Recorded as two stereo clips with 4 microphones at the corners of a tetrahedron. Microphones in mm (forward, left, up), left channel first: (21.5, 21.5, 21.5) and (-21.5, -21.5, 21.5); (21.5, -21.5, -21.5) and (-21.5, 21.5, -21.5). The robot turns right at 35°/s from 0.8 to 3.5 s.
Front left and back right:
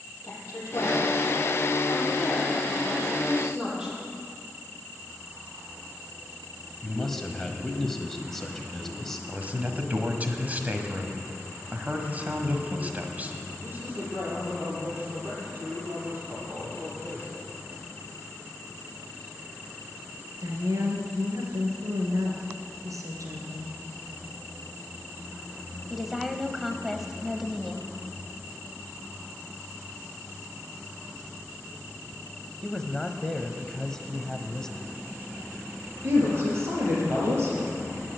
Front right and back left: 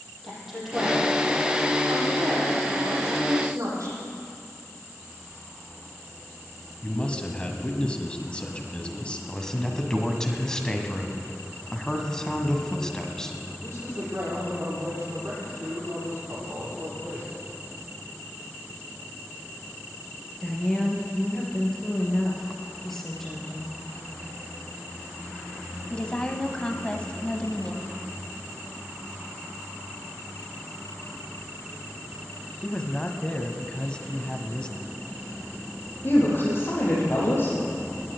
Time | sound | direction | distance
0.2 | a woman speaking | 50° left | 6 m
6.8 | a man speaking | 25° right | 1.5 m
9.3 | a man speaking | 115° right | 1.5 m
13.6 | a man speaking | 170° left | 6 m
20.4 | a woman speaking | 130° right | 3 m
25.9 | a woman speaking | 55° right | 0.9 m
32.6 | a man speaking | 15° right | 0.9 m
36.0 | a woman speaking | 95° right | 5 m